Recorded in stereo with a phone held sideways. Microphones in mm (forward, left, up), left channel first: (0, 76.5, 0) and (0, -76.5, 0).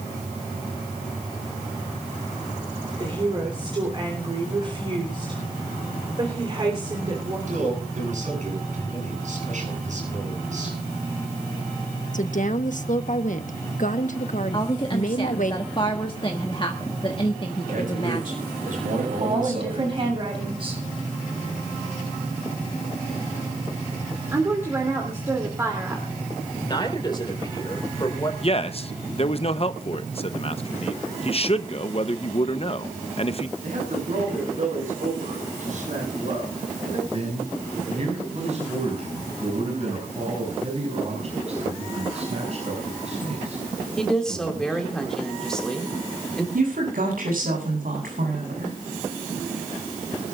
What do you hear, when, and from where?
3.0 s a woman speaking: 35° right (ahead or behind), 3 m
7.5 s a man speaking: 60° right (ahead or behind), 8.5 m
12.1 s a woman speaking: 65° left (ahead or behind), 1.1 m
14.5 s a woman speaking: 35° left (ahead or behind), 1.4 m
17.7 s a man speaking: 70° right (ahead or behind), 8.5 m
19.2 s a woman speaking: 40° right (ahead or behind), 7.5 m
24.3 s a woman speaking: 20° right (ahead or behind), 3 m
26.6 s a man speaking: 30° left (ahead or behind), 4 m
28.4 s a man speaking: 45° left (ahead or behind), 0.7 m
33.6 s a man speaking: 60° right (ahead or behind), 10 m
37.1 s a man speaking: 50° right (ahead or behind), 6 m
44.0 s a woman speaking: 5° left (ahead or behind), 3.5 m
46.5 s a woman speaking: 75° right (ahead or behind), 8.5 m